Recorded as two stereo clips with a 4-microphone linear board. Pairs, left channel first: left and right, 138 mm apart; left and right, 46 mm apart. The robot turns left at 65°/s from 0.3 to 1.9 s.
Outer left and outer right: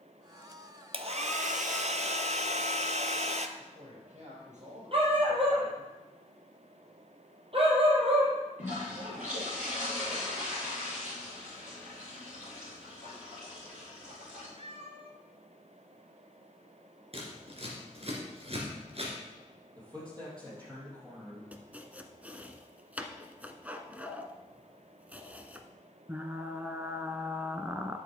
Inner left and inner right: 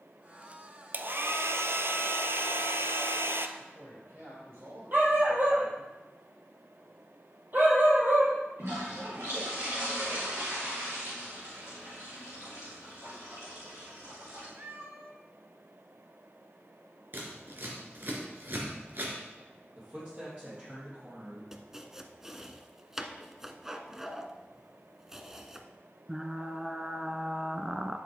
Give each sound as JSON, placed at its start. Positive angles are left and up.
{"t": 0.9, "sound": "a hair dryer", "azimuth_deg": -50, "distance_m": 0.7}
{"t": 3.6, "sound": "a man speaking", "side_deg": -65, "distance_m": 5.0}
{"t": 4.9, "sound": "a dog barking", "side_deg": -50, "distance_m": 2.5}
{"t": 8.6, "sound": "a toilet flushing", "side_deg": -75, "distance_m": 5.0}
{"t": 14.6, "sound": "a cat meowing", "side_deg": -55, "distance_m": 1.3}
{"t": 17.1, "sound": "scissors", "side_deg": -55, "distance_m": 2.5}
{"t": 19.8, "sound": "a man speaking", "side_deg": -30, "distance_m": 5.0}
{"t": 21.5, "sound": "chopping", "side_deg": -10, "distance_m": 0.8}
{"t": 26.1, "sound": "frying", "side_deg": -15, "distance_m": 0.7}